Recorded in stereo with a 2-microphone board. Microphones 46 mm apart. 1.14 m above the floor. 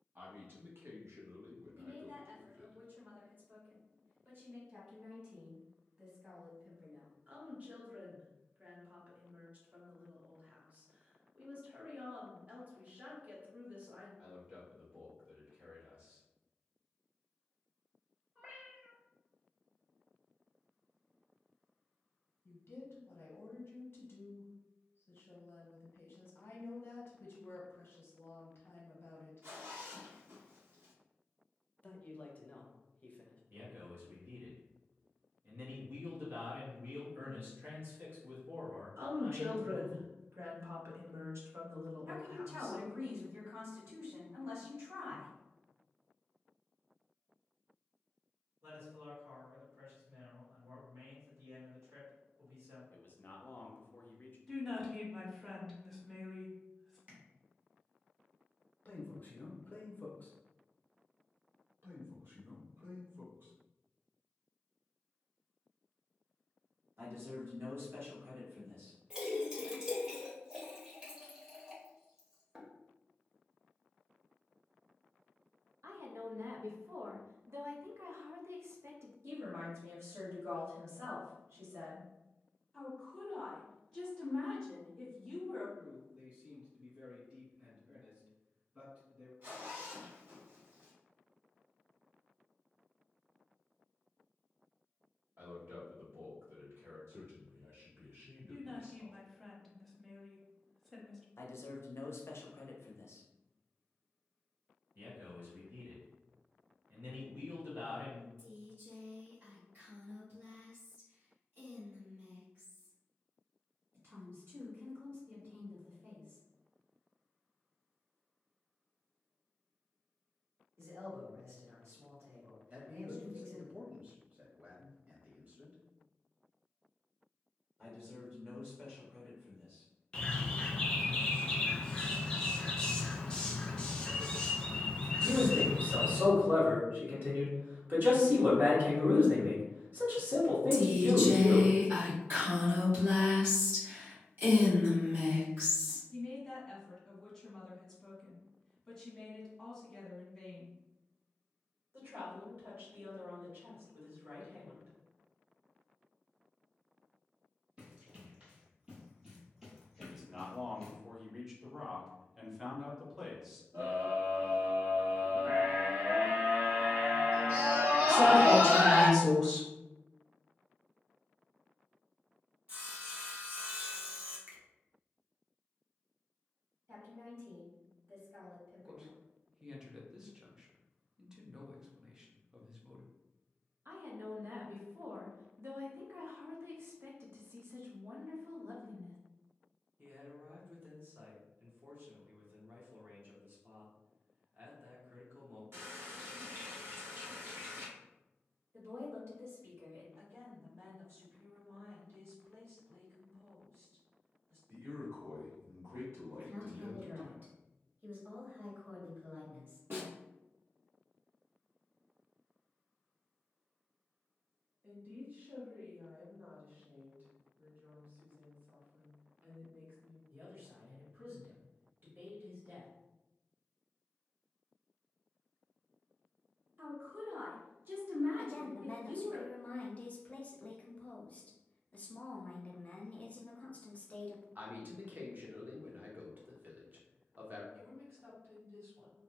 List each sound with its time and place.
0.1 s a man speaking: 45° right (ahead or behind), 1.1 m; by 2.8 s 30° right (ahead or behind), 1.0 m
1.8 s a woman speaking: 50° right (ahead or behind), 1.0 m
4.7 s a woman speaking: 30° right (ahead or behind), 1.1 m
7.3 s a woman speaking: 35° right (ahead or behind), 0.8 m
14.2 s a man speaking: 25° right (ahead or behind), 1.0 m
18.4 s a cat meowing: 25° right (ahead or behind), 1.0 m
22.4 s a woman speaking: 60° left (ahead or behind), 0.9 m
29.4 s a zipper: 60° right (ahead or behind), 0.8 m
31.8 s a man speaking: 35° left (ahead or behind), 0.6 m
33.5 s a man speaking: 50° right (ahead or behind), 0.8 m
39.0 s a woman speaking: 80° right, 0.8 m
42.1 s a woman speaking: 85° right, 1.8 m
48.6 s a man speaking: 80° right, 1.5 m
52.9 s a man speaking: 45° left (ahead or behind), 0.6 m
54.5 s a woman speaking: centre (ahead or behind), 0.8 m
57.1 s tapping: 35° right (ahead or behind), 0.8 m
58.9 s a man speaking: 40° left (ahead or behind), 0.7 m
61.8 s a man speaking: 60° right (ahead or behind), 1.1 m
67.0 s a man speaking: 65° right (ahead or behind), 1.2 m
69.1 s a splash: 15° right (ahead or behind), 0.8 m
75.8 s a woman speaking: 80° right, 0.6 m
79.2 s a woman speaking: 75° right (ahead or behind), 1.2 m
82.7 s a woman speaking: 5° left (ahead or behind), 0.8 m
85.8 s a man speaking: 35° right (ahead or behind), 1.3 m
89.4 s a zipper: 60° right (ahead or behind), 1.6 m
95.4 s a man speaking: 65° right (ahead or behind), 1.3 m
97.1 s a man speaking: 70° right (ahead or behind), 1.8 m
98.5 s a woman speaking: 5° left (ahead or behind), 0.7 m
101.4 s a man speaking: 70° left (ahead or behind), 0.5 m
105.0 s a man speaking: 50° right (ahead or behind), 1.3 m
108.4 s a woman speaking: 55° right (ahead or behind), 0.8 m
113.9 s a woman speaking: 75° right (ahead or behind), 1.4 m
120.8 s a man speaking: 70° right (ahead or behind), 1.3 m
122.7 s a man speaking: 40° right (ahead or behind), 1.1 m
127.8 s a man speaking: 10° right (ahead or behind), 1.0 m
130.1 s a bird: 20° left (ahead or behind), 0.5 m
135.2 s a man speaking: 45° right (ahead or behind), 1.0 m
140.7 s a woman speaking: 55° right (ahead or behind), 0.9 m
146.1 s a woman speaking: 5° left (ahead or behind), 1.2 m
151.9 s a woman speaking: 55° right (ahead or behind), 1.5 m
157.8 s running footsteps: 35° right (ahead or behind), 1.5 m; by 160.9 s 15° left (ahead or behind), 1.3 m
160.0 s a man speaking: 10° right (ahead or behind), 0.8 m
163.7 s a scream: 70° right (ahead or behind), 1.3 m
168.1 s a woman speaking: 5° right (ahead or behind), 1.1 m
172.7 s sawing: 45° right (ahead or behind), 1.7 m
174.5 s a finger snap: 45° right (ahead or behind), 0.7 m
176.9 s a woman speaking: 80° right, 1.8 m
178.8 s a man speaking: 15° right (ahead or behind), 0.6 m
183.8 s a woman speaking: 65° right (ahead or behind), 0.8 m
190.0 s a man speaking: 50° right (ahead or behind), 0.9 m
195.7 s a running tap: 60° right (ahead or behind), 0.9 m
198.7 s a woman speaking: 75° right (ahead or behind), 1.4 m
200.2 s a woman speaking: 85° right, 1.6 m
204.7 s a man speaking: 85° right, 1.5 m
206.3 s a woman speaking: 45° right (ahead or behind), 1.2 m
209.9 s a snare drum: 55° right (ahead or behind), 1.1 m
214.8 s a woman speaking: 45° right (ahead or behind), 0.8 m
220.3 s a man speaking: 50° right (ahead or behind), 1.6 m
226.8 s a woman speaking: 50° right (ahead or behind), 1.0 m
228.4 s a woman speaking: 30° left (ahead or behind), 0.6 m
234.6 s a man speaking: 40° right (ahead or behind), 0.6 m
237.7 s a woman speaking: 70° right (ahead or behind), 1.7 m